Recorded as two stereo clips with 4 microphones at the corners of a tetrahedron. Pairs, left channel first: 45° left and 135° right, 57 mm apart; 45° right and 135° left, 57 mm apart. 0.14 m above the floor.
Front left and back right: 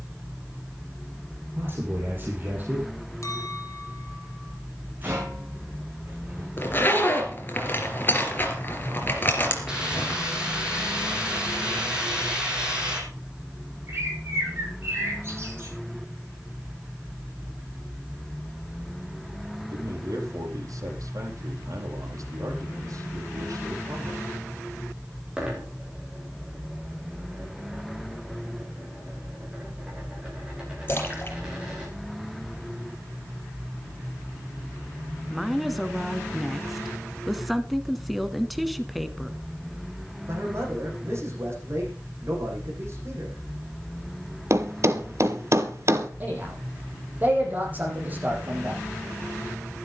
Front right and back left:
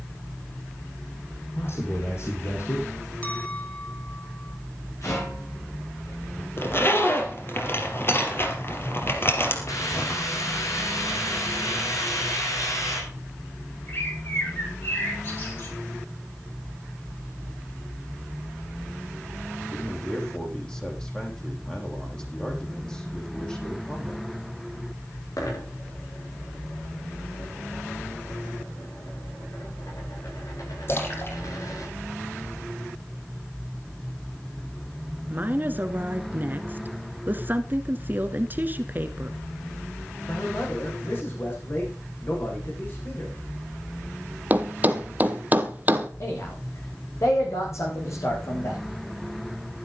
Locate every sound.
1.6 s a man speaking: 85° right, 4.5 m; by 2.9 s 75° right, 5 m
3.2 s a clink: 15° left, 4 m
5.0 s a rattle: 75° right, 7 m
6.6 s a zipper: 5° right, 3.5 m
9.7 s a hiss: 60° right, 5 m
13.9 s a bird: 85° right, 9.5 m
19.7 s a man speaking: 120° right, 5 m
25.4 s a dropped coin: 60° right, 9 m
30.9 s a splash: straight ahead, 4 m
35.3 s a woman speaking: 140° left, 1.2 m
40.3 s a man speaking: 90° right, 8 m
44.5 s a thud: 165° right, 1.4 m
46.2 s a man speaking: 75° right, 7.5 m